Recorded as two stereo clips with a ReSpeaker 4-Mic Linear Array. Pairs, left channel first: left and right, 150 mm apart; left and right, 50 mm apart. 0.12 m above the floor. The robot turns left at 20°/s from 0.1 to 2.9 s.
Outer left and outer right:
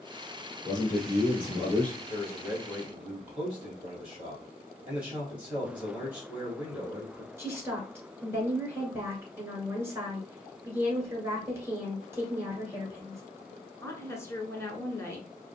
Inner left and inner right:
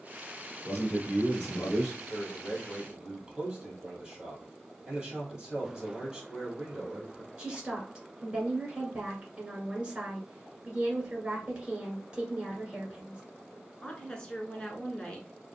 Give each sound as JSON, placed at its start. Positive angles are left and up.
{"t": 0.7, "sound": "a man speaking", "side_deg": 20, "distance_m": 1.9}
{"t": 2.1, "sound": "a man speaking", "side_deg": -25, "distance_m": 2.5}
{"t": 7.4, "sound": "a woman speaking", "side_deg": -15, "distance_m": 1.6}
{"t": 13.8, "sound": "a woman speaking", "side_deg": 20, "distance_m": 1.1}